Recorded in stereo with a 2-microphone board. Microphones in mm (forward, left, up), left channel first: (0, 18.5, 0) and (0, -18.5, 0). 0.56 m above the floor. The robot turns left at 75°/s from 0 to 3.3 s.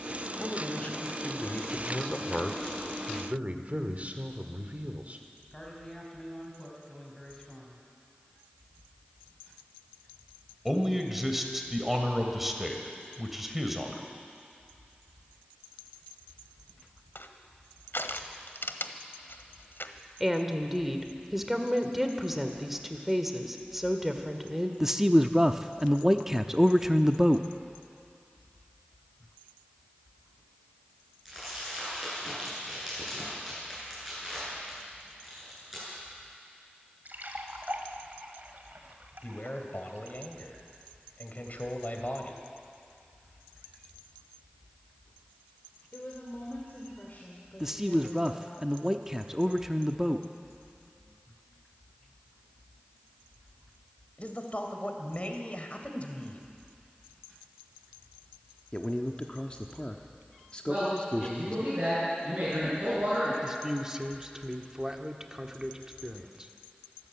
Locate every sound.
0.4 s a man speaking: 170° left, 1.7 m; by 5.2 s 50° right, 1.7 m
5.5 s a man speaking: 20° left (ahead or behind), 4.5 m
10.7 s a man speaking: 5° right (ahead or behind), 2 m
17.1 s crushing: 90° left, 1.1 m
20.2 s a woman speaking: 10° right (ahead or behind), 1.7 m
24.8 s a man speaking: 10° right (ahead or behind), 0.6 m
31.2 s crumpling: 5° right (ahead or behind), 10 m
37.0 s a splash: 55° right (ahead or behind), 2 m
39.2 s a man speaking: 50° left (ahead or behind), 2.5 m
45.9 s a woman speaking: 55° left (ahead or behind), 2.5 m
47.6 s a man speaking: 10° right (ahead or behind), 0.7 m
54.2 s a man speaking: 40° left (ahead or behind), 2.5 m
58.7 s a man speaking: 30° left (ahead or behind), 1.0 m
60.7 s a man speaking: 40° right (ahead or behind), 8.5 m
63.4 s a man speaking: 15° right (ahead or behind), 1.5 m